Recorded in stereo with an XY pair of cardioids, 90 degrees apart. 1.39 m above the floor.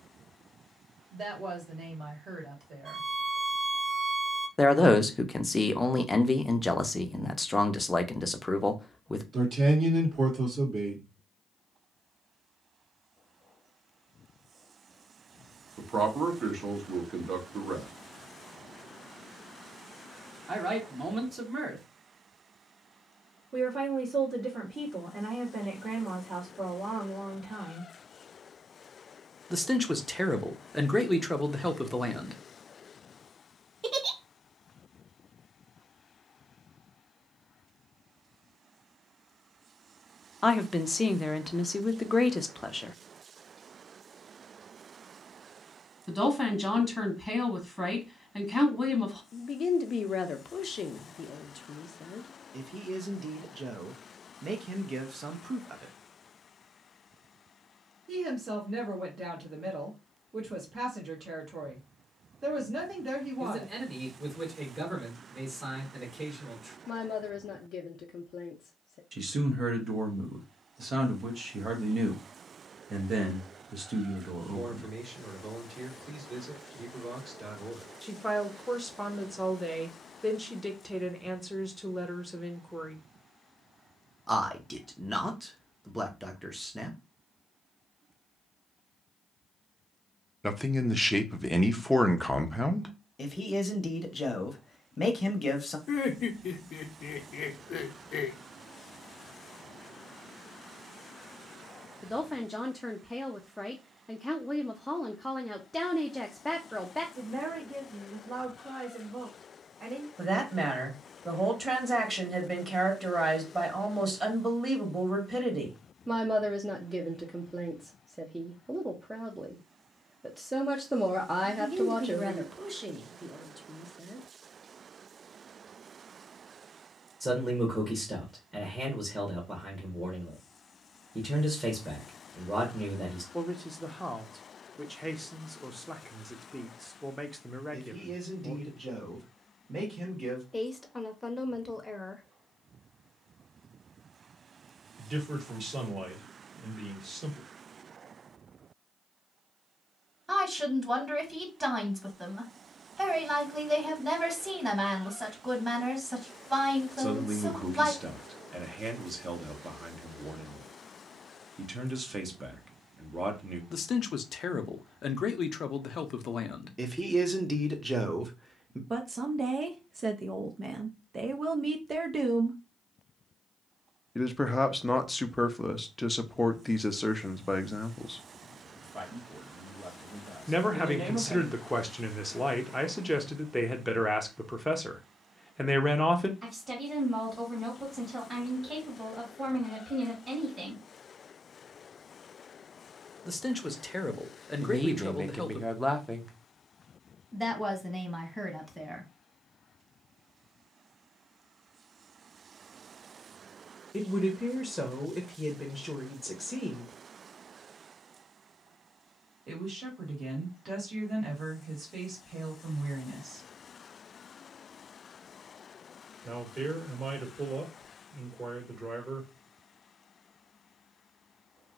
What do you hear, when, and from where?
1.1 s a woman speaking: 55° right, 1.8 m
2.9 s a violin: 50° right, 0.5 m
4.6 s a man speaking: 25° left, 0.6 m
9.3 s a man speaking: 65° right, 1.9 m
15.8 s a man speaking: 55° right, 1.0 m
20.5 s a man speaking: 40° right, 1.4 m
23.5 s a woman speaking: 45° right, 1.5 m
29.5 s a man speaking: 5° left, 0.7 m
33.8 s a giggle: 50° right, 0.6 m
40.4 s a woman speaking: 25° left, 0.6 m
46.1 s a woman speaking: straight ahead, 1.1 m
49.3 s a woman speaking: 55° left, 0.6 m
52.5 s a man speaking: 50° right, 0.7 m
58.1 s a woman speaking: 45° right, 1.0 m
63.4 s a man speaking: 35° right, 1.4 m
66.9 s a woman speaking: 70° left, 0.5 m
69.1 s a man speaking: 55° right, 0.9 m
74.5 s a man speaking: 40° right, 1.6 m
78.0 s a woman speaking: straight ahead, 0.8 m
84.3 s a man speaking: 5° right, 0.7 m
90.4 s a man speaking: 5° left, 0.6 m
93.2 s a man speaking: 35° left, 0.8 m
95.9 s laughter: 70° left, 0.7 m
102.0 s a woman speaking: 5° left, 0.6 m
107.2 s a woman speaking: 45° right, 1.0 m
110.2 s a woman speaking: 30° right, 1.7 m
116.1 s a woman speaking: 15° right, 0.7 m
121.4 s a woman speaking: 25° right, 0.8 m
127.2 s a man speaking: 25° right, 1.2 m
133.3 s a man speaking: 5° right, 0.7 m
137.7 s a man speaking: 55° right, 1.4 m
140.5 s a woman speaking: 15° left, 0.8 m
145.0 s a man speaking: 45° right, 1.7 m
150.3 s a woman speaking: 20° right, 1.5 m
157.0 s a man speaking: 35° right, 0.9 m
163.7 s a man speaking: 60° left, 0.5 m
166.8 s a man speaking: 15° right, 0.9 m
168.9 s a woman speaking: 45° right, 0.5 m
174.2 s a man speaking: 15° left, 0.5 m
178.8 s a man speaking: 40° right, 1.2 m
180.5 s a man speaking: straight ahead, 0.7 m
186.4 s a woman speaking: 25° right, 1.5 m
193.2 s a man speaking: 15° left, 0.7 m
194.6 s a woman speaking: straight ahead, 0.7 m
197.3 s a woman speaking: 5° right, 1.2 m
203.9 s a woman speaking: 5° left, 0.9 m
209.5 s a woman speaking: 55° right, 1.8 m
216.2 s a man speaking: 40° right, 1.7 m